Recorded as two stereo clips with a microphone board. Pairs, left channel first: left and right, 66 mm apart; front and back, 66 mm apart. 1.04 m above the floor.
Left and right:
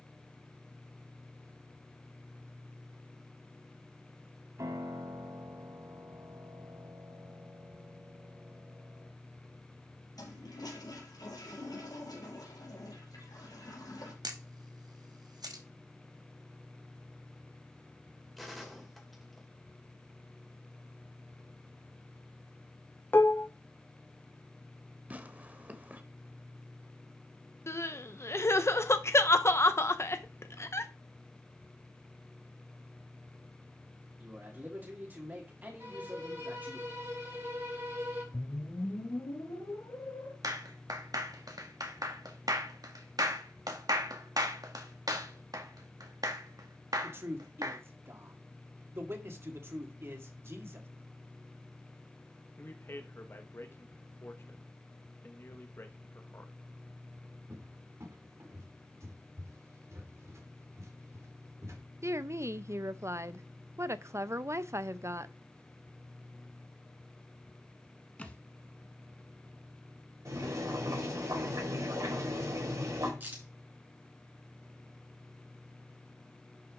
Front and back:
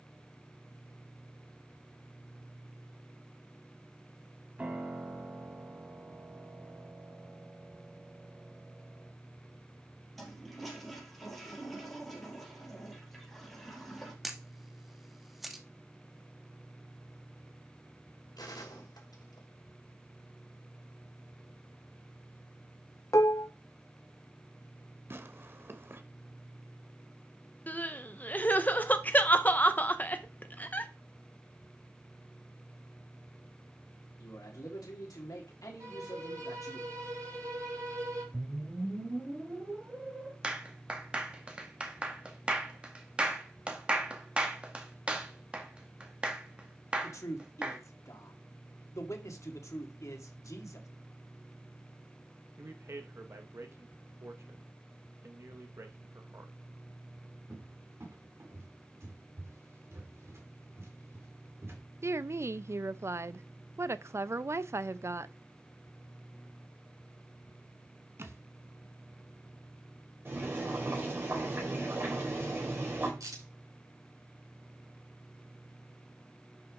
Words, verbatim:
Oh God. You are at liberty to make any decisions that you wish. The truth is God. The witness to the truth is Jesus. He repaid her by breaking her fortune and nearly breaking her heart. Dear me, he replied. What a clever wife I have got.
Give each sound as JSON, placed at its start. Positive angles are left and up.
{"t": 4.6, "sound": "a piano", "azimuth_deg": -115, "distance_m": 1.7}
{"t": 10.2, "sound": "a toilet flushing", "azimuth_deg": 90, "distance_m": 4.0}
{"t": 14.2, "sound": "a camera shutter", "azimuth_deg": -90, "distance_m": 1.3}
{"t": 18.4, "sound": "a gunshot", "azimuth_deg": 0, "distance_m": 2.5}
{"t": 23.1, "sound": "dishes clattering", "azimuth_deg": 30, "distance_m": 0.7}
{"t": 25.1, "sound": "tearing paper", "azimuth_deg": -145, "distance_m": 1.0}
{"t": 27.7, "sound": "crying", "azimuth_deg": 55, "distance_m": 0.8}
{"t": 34.2, "sound": "a man speaking", "azimuth_deg": -25, "distance_m": 2.0}
{"t": 35.8, "sound": "a violin", "azimuth_deg": -145, "distance_m": 6.0}
{"t": 38.3, "sound": "a whoosh", "azimuth_deg": 110, "distance_m": 1.8}
{"t": 40.4, "sound": "a clap", "azimuth_deg": -105, "distance_m": 1.8}
{"t": 47.0, "sound": "a man speaking", "azimuth_deg": -40, "distance_m": 2.0}
{"t": 52.6, "sound": "a man speaking", "azimuth_deg": 140, "distance_m": 1.2}
{"t": 57.5, "sound": "a cupboard door", "azimuth_deg": -135, "distance_m": 2.5}
{"t": 62.0, "sound": "a woman speaking", "azimuth_deg": -130, "distance_m": 0.5}
{"t": 68.2, "sound": "a thud", "azimuth_deg": 150, "distance_m": 1.3}
{"t": 70.2, "sound": "boiling", "azimuth_deg": -125, "distance_m": 4.5}
{"t": 73.2, "sound": "a crack", "azimuth_deg": -150, "distance_m": 5.0}